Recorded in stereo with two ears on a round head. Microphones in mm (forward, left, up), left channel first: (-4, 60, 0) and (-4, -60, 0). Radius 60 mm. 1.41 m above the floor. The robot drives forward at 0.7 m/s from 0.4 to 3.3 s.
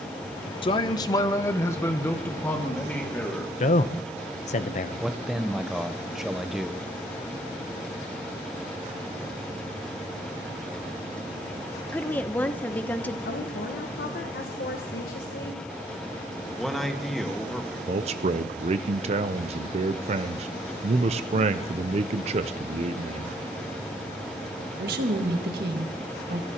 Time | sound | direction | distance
0.6 | a man speaking | 40° left (ahead or behind) | 0.7 m
3.6 | a man speaking | 55° left (ahead or behind) | 0.8 m
5.0 | a man speaking | 5° right (ahead or behind) | 0.7 m
11.9 | a woman speaking | 15° left (ahead or behind) | 0.7 m
13.2 | a woman speaking | 75° left (ahead or behind) | 1.2 m
16.6 | a man speaking | centre (ahead or behind) | 1.5 m
17.9 | a man speaking | 50° right (ahead or behind) | 0.6 m
24.8 | a woman speaking | 85° right | 1.9 m